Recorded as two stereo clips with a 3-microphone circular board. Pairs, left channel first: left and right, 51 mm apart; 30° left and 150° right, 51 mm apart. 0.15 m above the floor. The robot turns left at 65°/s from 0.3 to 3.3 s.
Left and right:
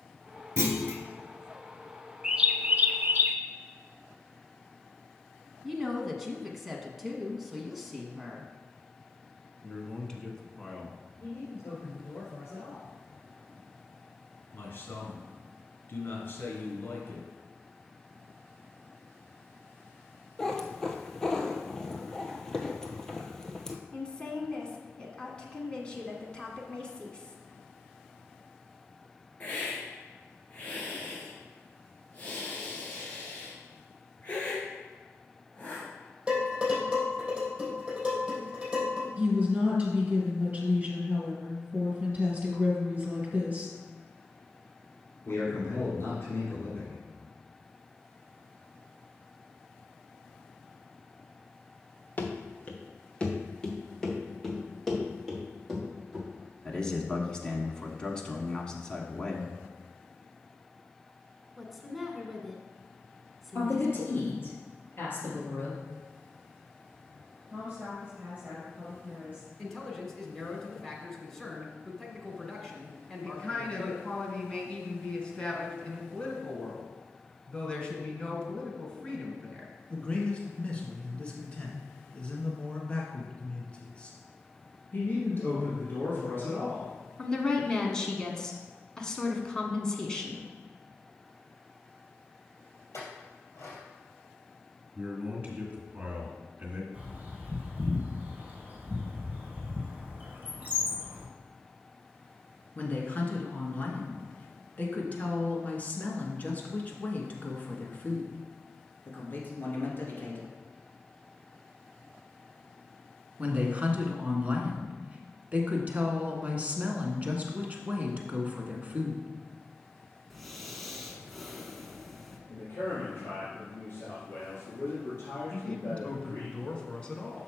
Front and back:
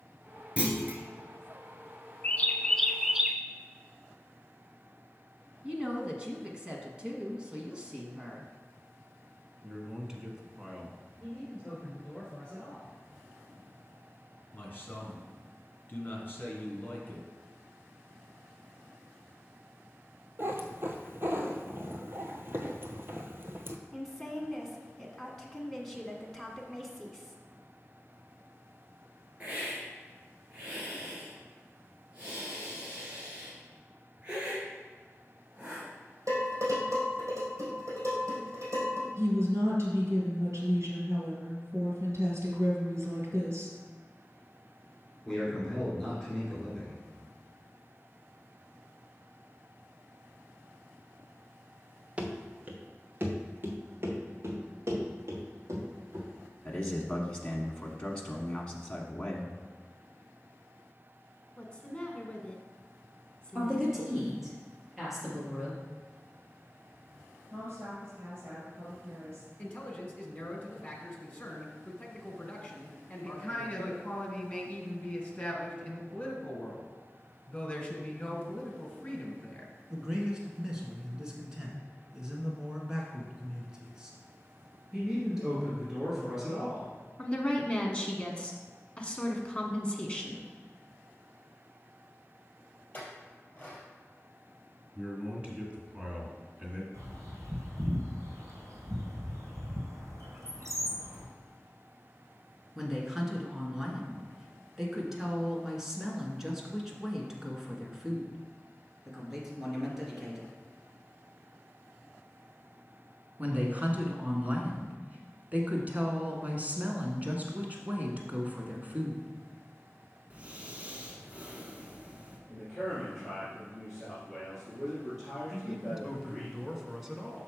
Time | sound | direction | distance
0.6 | a clunk | 85° right | 1.1 m
2.2 | a bird | 15° right | 0.6 m
5.6 | a woman speaking | 165° right | 1.2 m
9.6 | a man speaking | 145° left | 1.3 m
11.2 | a man speaking | 100° left | 2.5 m
14.5 | a man speaking | 70° left | 2 m
20.4 | a cat meowing | 170° left | 0.9 m
23.9 | a woman speaking | 105° left | 1.5 m
29.4 | a hiss | 145° left | 3 m
36.3 | dishes clattering | 165° right | 3.5 m
39.2 | a woman speaking | 150° right | 2.5 m
45.2 | a man speaking | 105° left | 3 m
52.2 | running footsteps | 145° left | 1.5 m
56.6 | a man speaking | 60° left | 1.1 m
61.6 | a woman speaking | 5° right | 1.1 m
63.5 | a woman speaking | 125° left | 3.5 m
67.5 | a woman speaking | 150° right | 2.5 m
69.6 | a man speaking | 20° left | 1.4 m
73.2 | a man speaking | 50° left | 1.8 m
79.9 | a man speaking | 145° left | 1.4 m
84.9 | a man speaking | 130° left | 2.5 m
87.2 | a woman speaking | 40° left | 1.1 m
92.9 | a clink | 90° left | 3 m
95.0 | a man speaking | 100° right | 1.9 m
96.9 | a bird | 145° right | 2.0 m
102.8 | a woman speaking | 130° left | 1.8 m
109.0 | a man speaking | 130° left | 2.5 m
113.4 | a woman speaking | 120° right | 1.4 m
120.3 | breathing | 175° left | 1.2 m
122.5 | a man speaking | 120° left | 3.5 m
125.5 | a man speaking | 135° left | 1.3 m